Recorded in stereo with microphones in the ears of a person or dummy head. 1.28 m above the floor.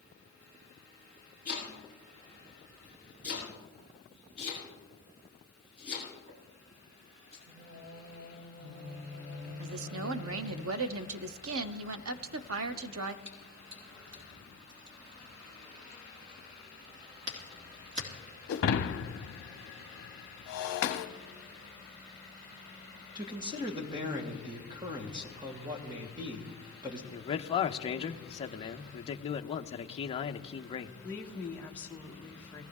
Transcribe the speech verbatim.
As the snow and rain had wetted him to the skin, he went up to the fire to dry. To consider the bearing of the occurrence upon what may be. But is the red flower, stranger, said the man, who Dick knew at once had a keen eye and a keen brain. Leave me absolutely for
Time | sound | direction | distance
1.4 | chopping | 40° right (ahead or behind) | 8.5 m
7.5 | singing | 35° right (ahead or behind) | 3.5 m
9.6 | a woman speaking | 80° right | 0.7 m
13.2 | chewing | 60° right (ahead or behind) | 2.5 m
18.5 | breaking glass | 55° left (ahead or behind) | 1.1 m
23.1 | a man speaking | 25° right (ahead or behind) | 1.7 m
27.1 | a man speaking | 25° left (ahead or behind) | 0.7 m
31.0 | a woman speaking | 10° left (ahead or behind) | 1.2 m